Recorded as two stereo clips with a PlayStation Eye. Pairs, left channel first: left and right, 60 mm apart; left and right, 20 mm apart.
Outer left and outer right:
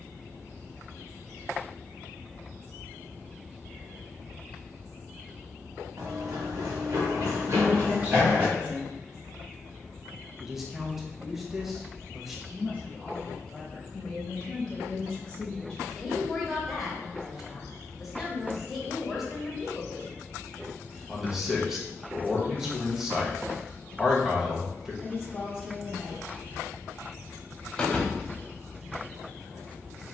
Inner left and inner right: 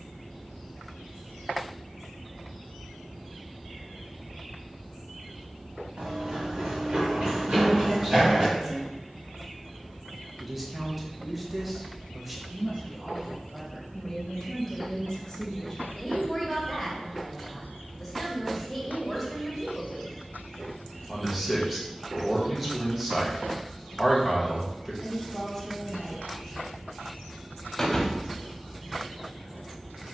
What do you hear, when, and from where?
6.0 s running footsteps: 60° right (ahead or behind), 1.6 m; by 8.5 s 30° right (ahead or behind), 2.5 m
7.5 s a woman speaking: 30° right (ahead or behind), 1.5 m
10.4 s a man speaking: 5° right (ahead or behind), 0.8 m
12.5 s a woman speaking: 35° right (ahead or behind), 1.8 m
13.9 s a woman speaking: 20° left (ahead or behind), 0.9 m
15.9 s a woman speaking: 5° right (ahead or behind), 1.4 m
21.1 s a man speaking: 10° right (ahead or behind), 1.1 m
25.0 s a woman speaking: 10° right (ahead or behind), 1.6 m
27.8 s a thud: 15° left (ahead or behind), 0.7 m